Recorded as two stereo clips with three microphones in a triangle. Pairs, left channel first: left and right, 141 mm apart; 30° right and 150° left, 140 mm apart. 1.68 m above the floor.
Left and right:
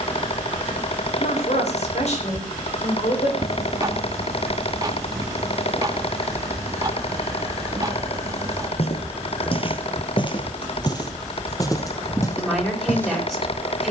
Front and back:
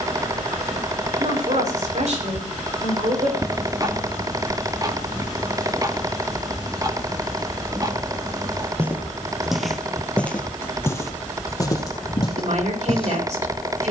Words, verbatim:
Not for us especially. In COVID. The miner came next.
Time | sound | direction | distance
1.2 | a woman speaking | 120° left | 7 m
3.4 | ticking | 150° right | 2.0 m
8.8 | footsteps | 80° left | 2.5 m
12.4 | a woman speaking | straight behind | 5.5 m